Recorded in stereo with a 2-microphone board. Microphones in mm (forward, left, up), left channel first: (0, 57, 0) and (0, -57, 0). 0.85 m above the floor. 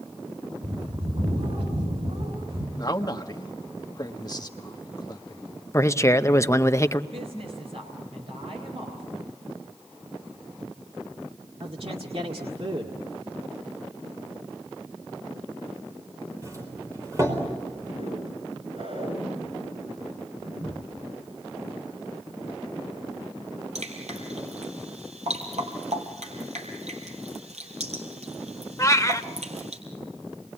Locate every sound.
0.6 s a bird: 65° right (ahead or behind), 6 m
2.8 s a man speaking: 35° left (ahead or behind), 1.5 m
5.7 s a man speaking: 25° left (ahead or behind), 0.6 m
7.1 s a woman speaking: 60° right (ahead or behind), 4 m
11.6 s a man speaking: 60° right (ahead or behind), 1.8 m
16.4 s a doorbell: 30° right (ahead or behind), 4.5 m
17.8 s a whoosh: 65° right (ahead or behind), 8 m
23.8 s dripping: 80° right, 3.5 m
28.8 s a cat meowing: 30° left (ahead or behind), 0.7 m